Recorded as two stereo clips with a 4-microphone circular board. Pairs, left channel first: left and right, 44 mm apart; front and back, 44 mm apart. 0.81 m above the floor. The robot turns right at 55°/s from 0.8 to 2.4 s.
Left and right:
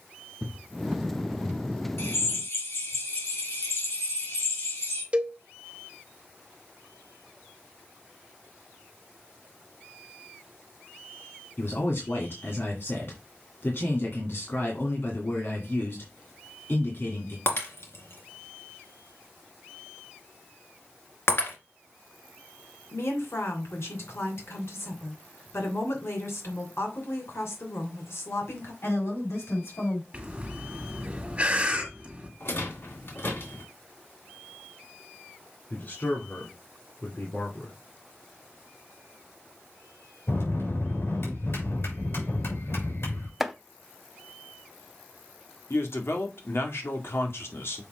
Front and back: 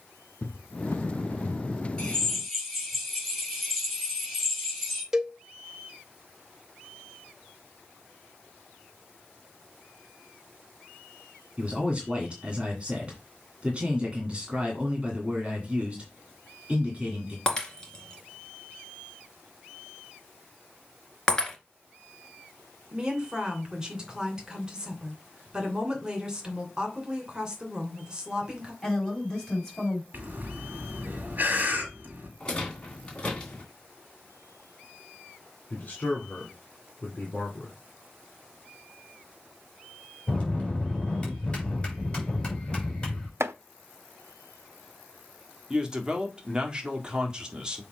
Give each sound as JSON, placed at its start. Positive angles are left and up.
{"t": 0.4, "sound": "a cupboard door", "azimuth_deg": -25, "distance_m": 0.7}
{"t": 2.0, "sound": "a drill", "azimuth_deg": 65, "distance_m": 5.5}
{"t": 5.1, "sound": "a cowbell", "azimuth_deg": -110, "distance_m": 0.7}
{"t": 11.6, "sound": "a man speaking", "azimuth_deg": 115, "distance_m": 2.5}
{"t": 17.5, "sound": "breaking glass", "azimuth_deg": 70, "distance_m": 2.0}
{"t": 22.9, "sound": "a woman speaking", "azimuth_deg": 105, "distance_m": 2.5}
{"t": 28.8, "sound": "a woman speaking", "azimuth_deg": 75, "distance_m": 4.0}
{"t": 30.1, "sound": "breathing", "azimuth_deg": -145, "distance_m": 1.9}
{"t": 32.4, "sound": "a rattle", "azimuth_deg": 70, "distance_m": 2.5}
{"t": 35.7, "sound": "a man speaking", "azimuth_deg": 50, "distance_m": 3.0}
{"t": 40.3, "sound": "a bell", "azimuth_deg": 70, "distance_m": 4.0}
{"t": 43.4, "sound": "chopping", "azimuth_deg": -175, "distance_m": 0.5}
{"t": 45.7, "sound": "a man speaking", "azimuth_deg": 110, "distance_m": 1.8}